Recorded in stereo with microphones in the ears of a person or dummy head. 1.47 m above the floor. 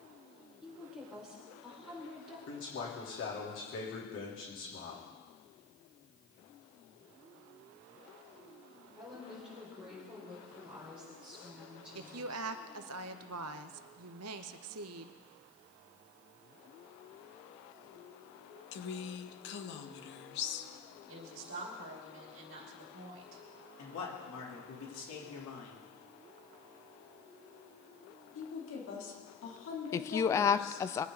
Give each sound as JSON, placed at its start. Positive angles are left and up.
{"t": 0.6, "sound": "a woman speaking", "side_deg": 5, "distance_m": 5.5}
{"t": 2.5, "sound": "a man speaking", "side_deg": 55, "distance_m": 3.5}
{"t": 9.0, "sound": "a woman speaking", "side_deg": 0, "distance_m": 4.5}
{"t": 11.9, "sound": "a woman speaking", "side_deg": -70, "distance_m": 0.7}
{"t": 18.7, "sound": "a woman speaking", "side_deg": 70, "distance_m": 1.6}
{"t": 21.1, "sound": "a woman speaking", "side_deg": -75, "distance_m": 2.5}
{"t": 23.8, "sound": "a man speaking", "side_deg": 85, "distance_m": 3.5}
{"t": 28.4, "sound": "a woman speaking", "side_deg": 80, "distance_m": 3.0}
{"t": 29.9, "sound": "a woman speaking", "side_deg": 25, "distance_m": 0.5}